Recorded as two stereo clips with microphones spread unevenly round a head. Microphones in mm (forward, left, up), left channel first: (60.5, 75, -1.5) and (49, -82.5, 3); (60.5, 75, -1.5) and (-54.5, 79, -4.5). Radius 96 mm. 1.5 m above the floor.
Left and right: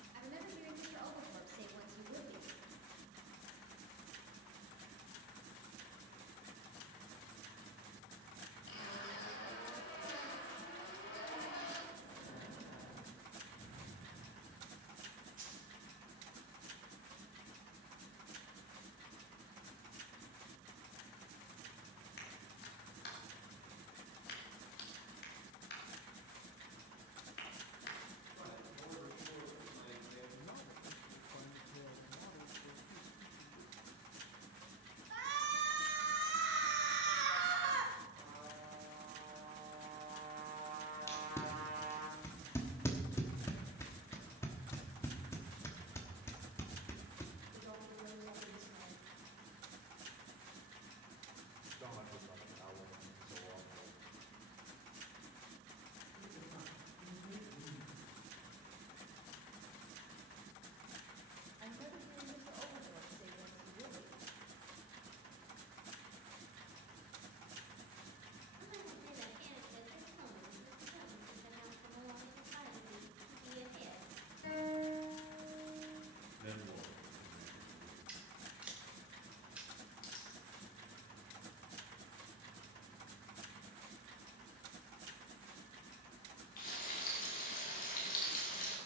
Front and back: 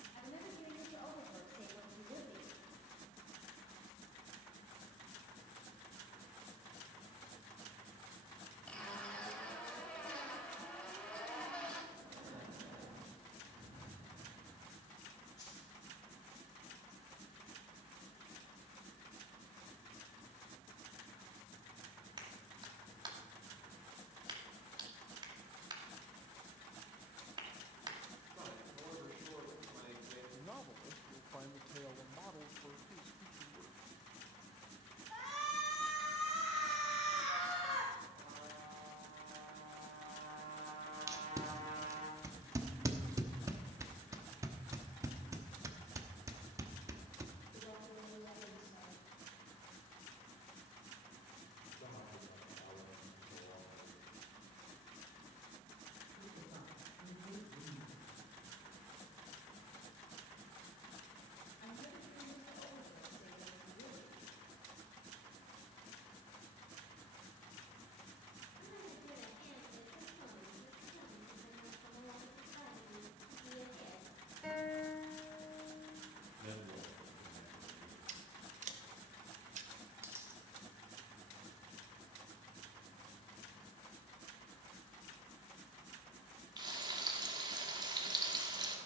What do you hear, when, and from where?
0.1 s a woman speaking: 60° right, 2.5 m; by 2.5 s 130° right, 1.4 m
8.7 s a zipper: 80° left, 3.5 m
11.9 s breathing: 150° left, 5.5 m
15.4 s a dropped coin: 70° right, 3.5 m
22.2 s a clap: 130° left, 2.5 m
28.4 s a man speaking: 105° left, 4 m
30.3 s a man speaking: 85° left, 0.8 m
35.1 s a shout: 90° right, 2.5 m
38.2 s a trumpet: 160° right, 3 m
41.1 s tape being pulled: 145° left, 1.0 m
47.5 s a woman speaking: 65° right, 3.5 m
51.8 s a man speaking: 15° right, 4 m
56.1 s a man speaking: 155° left, 5 m
61.6 s a woman speaking: 20° right, 1.6 m
68.6 s a woman speaking: 55° right, 2.5 m
74.4 s a guitar: 100° left, 4.5 m
76.4 s a man speaking: 140° right, 1.5 m
78.1 s scissors: 175° right, 1.0 m
80.0 s a dropped coin: 110° left, 1.6 m
86.6 s frying: 130° left, 1.8 m